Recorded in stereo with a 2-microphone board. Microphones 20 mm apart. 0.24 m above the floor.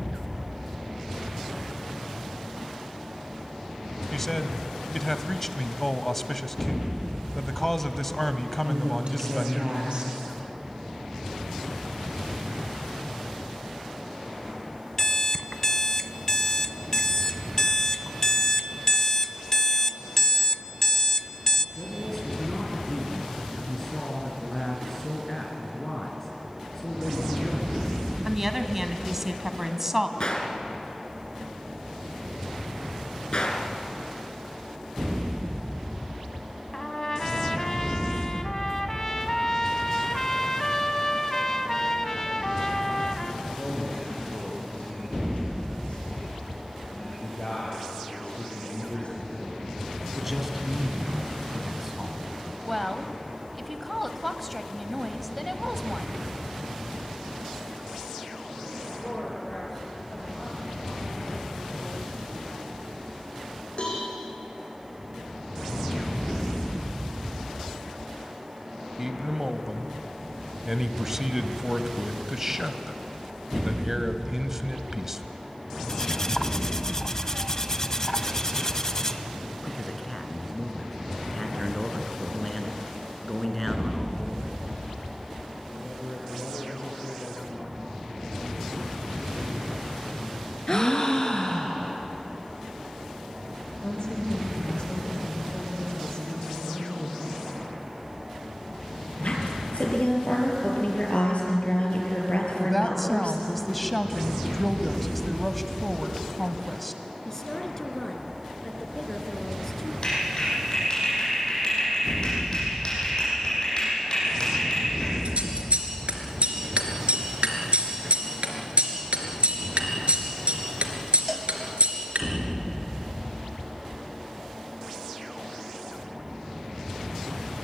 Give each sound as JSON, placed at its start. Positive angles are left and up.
{"t": 4.1, "sound": "a man speaking", "side_deg": 15, "distance_m": 1.0}
{"t": 8.7, "sound": "a woman speaking", "side_deg": -50, "distance_m": 5.5}
{"t": 15.0, "sound": "an alarm clock", "side_deg": 25, "distance_m": 0.6}
{"t": 21.8, "sound": "a man speaking", "side_deg": 10, "distance_m": 3.0}
{"t": 28.2, "sound": "a woman speaking", "side_deg": -10, "distance_m": 1.5}
{"t": 30.2, "sound": "a gunshot", "side_deg": 50, "distance_m": 2.0}
{"t": 36.7, "sound": "a trumpet", "side_deg": 25, "distance_m": 1.0}
{"t": 43.4, "sound": "a man speaking", "side_deg": 60, "distance_m": 5.0}
{"t": 50.1, "sound": "a man speaking", "side_deg": -10, "distance_m": 2.5}
{"t": 52.6, "sound": "a woman speaking", "side_deg": 0, "distance_m": 0.9}
{"t": 58.9, "sound": "a woman speaking", "side_deg": 10, "distance_m": 6.5}
{"t": 63.8, "sound": "a cowbell", "side_deg": 55, "distance_m": 7.0}
{"t": 69.0, "sound": "a man speaking", "side_deg": -20, "distance_m": 1.0}
{"t": 75.9, "sound": "cutlery clinking", "side_deg": 25, "distance_m": 0.9}
{"t": 79.6, "sound": "a man speaking", "side_deg": 10, "distance_m": 2.5}
{"t": 85.7, "sound": "a man speaking", "side_deg": 30, "distance_m": 3.5}
{"t": 90.7, "sound": "a gasp", "side_deg": 25, "distance_m": 2.0}
{"t": 93.8, "sound": "a woman speaking", "side_deg": 50, "distance_m": 8.5}
{"t": 99.2, "sound": "a woman speaking", "side_deg": 70, "distance_m": 5.0}
{"t": 102.6, "sound": "a woman speaking", "side_deg": 10, "distance_m": 1.1}
{"t": 107.2, "sound": "a woman speaking", "side_deg": 15, "distance_m": 3.0}
{"t": 110.0, "sound": "a clap", "side_deg": 45, "distance_m": 8.5}
{"t": 115.2, "sound": "scissors", "side_deg": -70, "distance_m": 2.5}
{"t": 121.3, "sound": "a cowbell", "side_deg": -15, "distance_m": 0.9}